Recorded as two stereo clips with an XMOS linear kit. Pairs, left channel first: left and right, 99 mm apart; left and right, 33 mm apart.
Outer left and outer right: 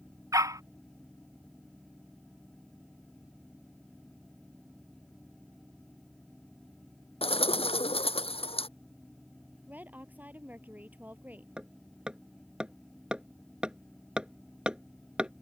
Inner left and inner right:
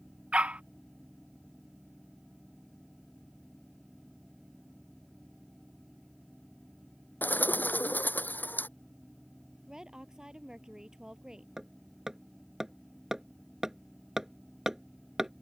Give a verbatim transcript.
Red oxide of mercury, twelve grade.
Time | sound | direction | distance
0.3 | a dog barking | 35° right (ahead or behind) | ?
7.2 | a bird | 75° left (ahead or behind) | ?
9.7 | a woman speaking | 15° right (ahead or behind) | ?
11.6 | hammering | 10° right (ahead or behind) | ?